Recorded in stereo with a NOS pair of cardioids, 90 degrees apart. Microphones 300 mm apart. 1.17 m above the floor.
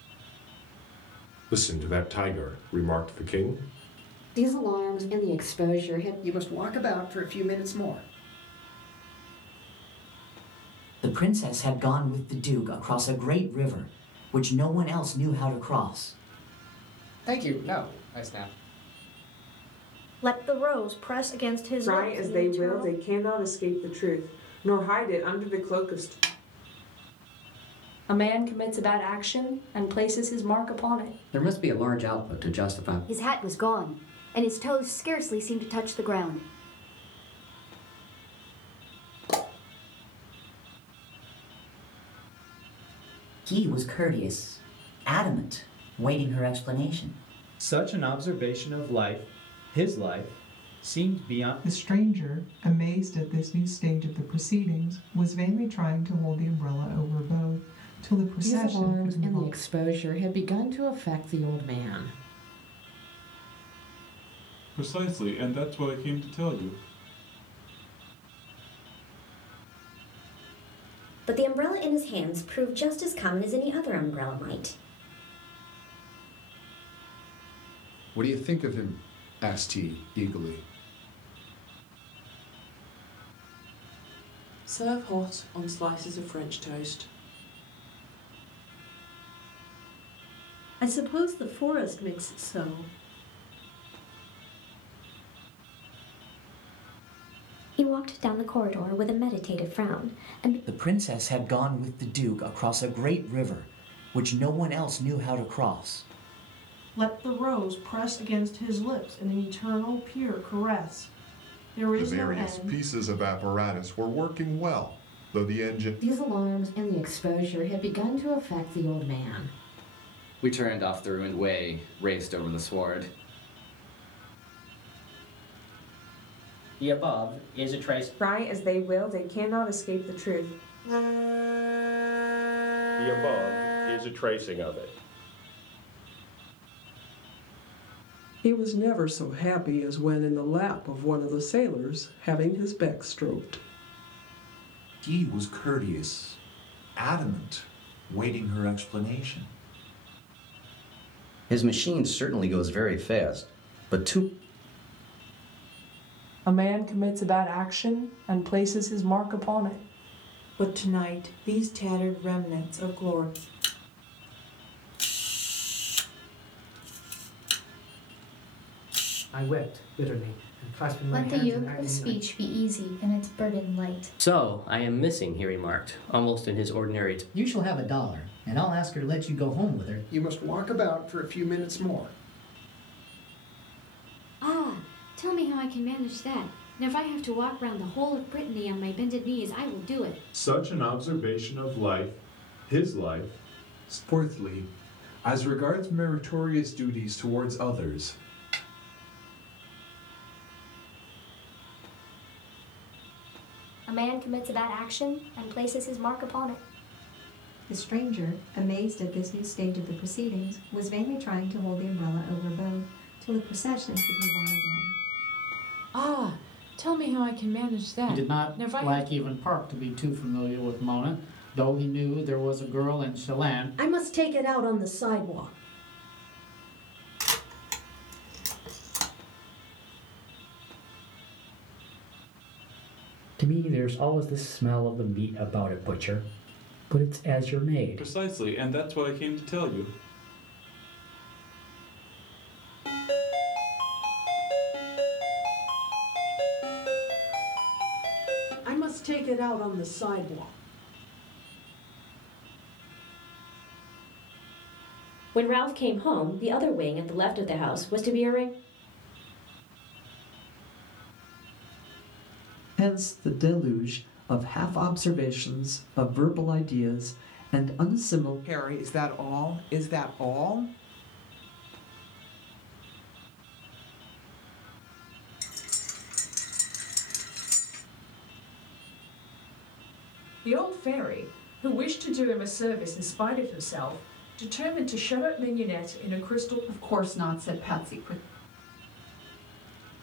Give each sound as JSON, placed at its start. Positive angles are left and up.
{"t": 1.5, "sound": "a man speaking", "azimuth_deg": 40, "distance_m": 0.8}
{"t": 4.4, "sound": "a woman speaking", "azimuth_deg": 35, "distance_m": 0.9}
{"t": 6.2, "sound": "a man speaking", "azimuth_deg": 35, "distance_m": 0.7}
{"t": 11.0, "sound": "a man speaking", "azimuth_deg": 65, "distance_m": 1.0}
{"t": 17.3, "sound": "a man speaking", "azimuth_deg": 10, "distance_m": 0.8}
{"t": 20.2, "sound": "a woman speaking", "azimuth_deg": 5, "distance_m": 0.7}
{"t": 21.9, "sound": "a woman speaking", "azimuth_deg": 30, "distance_m": 0.8}
{"t": 26.2, "sound": "a snare drum", "azimuth_deg": -40, "distance_m": 0.5}
{"t": 28.1, "sound": "a woman speaking", "azimuth_deg": 35, "distance_m": 0.7}
{"t": 31.3, "sound": "a man speaking", "azimuth_deg": 45, "distance_m": 0.7}
{"t": 33.1, "sound": "a woman speaking", "azimuth_deg": 10, "distance_m": 0.6}
{"t": 39.3, "sound": "a pop", "azimuth_deg": 30, "distance_m": 0.8}
{"t": 43.5, "sound": "a man speaking", "azimuth_deg": 35, "distance_m": 1.1}
{"t": 47.6, "sound": "a man speaking", "azimuth_deg": -30, "distance_m": 0.6}
{"t": 51.6, "sound": "a woman speaking", "azimuth_deg": 20, "distance_m": 1.2}
{"t": 58.4, "sound": "a woman speaking", "azimuth_deg": -35, "distance_m": 0.6}
{"t": 64.8, "sound": "a man speaking", "azimuth_deg": 25, "distance_m": 1.2}
{"t": 71.3, "sound": "a woman speaking", "azimuth_deg": 20, "distance_m": 0.9}
{"t": 78.2, "sound": "a man speaking", "azimuth_deg": 65, "distance_m": 0.6}
{"t": 84.7, "sound": "a woman speaking", "azimuth_deg": 45, "distance_m": 0.9}
{"t": 90.8, "sound": "a woman speaking", "azimuth_deg": 45, "distance_m": 0.7}
{"t": 97.8, "sound": "a woman speaking", "azimuth_deg": 70, "distance_m": 0.6}
{"t": 100.7, "sound": "a man speaking", "azimuth_deg": -30, "distance_m": 0.5}
{"t": 107.0, "sound": "a woman speaking", "azimuth_deg": 20, "distance_m": 1.2}
{"t": 112.0, "sound": "a man speaking", "azimuth_deg": -35, "distance_m": 0.5}
{"t": 116.0, "sound": "a woman speaking", "azimuth_deg": 40, "distance_m": 1.1}
{"t": 120.4, "sound": "a man speaking", "azimuth_deg": 35, "distance_m": 0.7}
{"t": 126.8, "sound": "a man speaking", "azimuth_deg": 70, "distance_m": 1.2}
{"t": 128.2, "sound": "a woman speaking", "azimuth_deg": 10, "distance_m": 0.8}
{"t": 130.8, "sound": "a flute", "azimuth_deg": 65, "distance_m": 0.9}
{"t": 133.0, "sound": "a man speaking", "azimuth_deg": 5, "distance_m": 0.6}
{"t": 138.4, "sound": "a woman speaking", "azimuth_deg": 55, "distance_m": 0.6}
{"t": 145.0, "sound": "a man speaking", "azimuth_deg": 65, "distance_m": 0.8}
{"t": 151.5, "sound": "a man speaking", "azimuth_deg": 0, "distance_m": 0.6}
{"t": 156.5, "sound": "a woman speaking", "azimuth_deg": -10, "distance_m": 0.6}
{"t": 160.6, "sound": "a woman speaking", "azimuth_deg": 25, "distance_m": 0.8}
{"t": 163.3, "sound": "a camera shutter", "azimuth_deg": 20, "distance_m": 0.6}
{"t": 169.3, "sound": "a man speaking", "azimuth_deg": 45, "distance_m": 1.0}
{"t": 171.1, "sound": "a woman speaking", "azimuth_deg": 30, "distance_m": 1.1}
{"t": 174.2, "sound": "a man speaking", "azimuth_deg": 35, "distance_m": 0.5}
{"t": 177.3, "sound": "a man speaking", "azimuth_deg": 30, "distance_m": 1.2}
{"t": 180.1, "sound": "a man speaking", "azimuth_deg": 35, "distance_m": 0.8}
{"t": 184.4, "sound": "a woman speaking", "azimuth_deg": 25, "distance_m": 0.8}
{"t": 190.3, "sound": "a man speaking", "azimuth_deg": 55, "distance_m": 0.9}
{"t": 194.1, "sound": "a man speaking", "azimuth_deg": 60, "distance_m": 0.7}
{"t": 198.5, "sound": "a snare drum", "azimuth_deg": -35, "distance_m": 0.5}
{"t": 203.9, "sound": "a woman speaking", "azimuth_deg": 60, "distance_m": 0.8}
{"t": 207.7, "sound": "a woman speaking", "azimuth_deg": 70, "distance_m": 1.2}
{"t": 214.0, "sound": "a bell", "azimuth_deg": 65, "distance_m": 0.9}
{"t": 215.9, "sound": "a woman speaking", "azimuth_deg": -15, "distance_m": 0.5}
{"t": 218.1, "sound": "a man speaking", "azimuth_deg": 15, "distance_m": 1.1}
{"t": 223.8, "sound": "a woman speaking", "azimuth_deg": -30, "distance_m": 0.5}
{"t": 227.2, "sound": "a camera shutter", "azimuth_deg": -10, "distance_m": 0.7}
{"t": 233.4, "sound": "a man speaking", "azimuth_deg": -25, "distance_m": 0.5}
{"t": 238.0, "sound": "a man speaking", "azimuth_deg": 30, "distance_m": 0.7}
{"t": 242.8, "sound": "a ringtone", "azimuth_deg": 20, "distance_m": 0.7}
{"t": 248.7, "sound": "a woman speaking", "azimuth_deg": 45, "distance_m": 0.9}
{"t": 255.3, "sound": "a woman speaking", "azimuth_deg": 25, "distance_m": 0.8}
{"t": 262.8, "sound": "a man speaking", "azimuth_deg": 55, "distance_m": 0.6}
{"t": 268.4, "sound": "a woman speaking", "azimuth_deg": 65, "distance_m": 0.6}
{"t": 275.4, "sound": "cutlery clinking", "azimuth_deg": 35, "distance_m": 0.6}
{"t": 280.4, "sound": "a man speaking", "azimuth_deg": 65, "distance_m": 1.1}
{"t": 286.7, "sound": "a woman speaking", "azimuth_deg": 70, "distance_m": 1.2}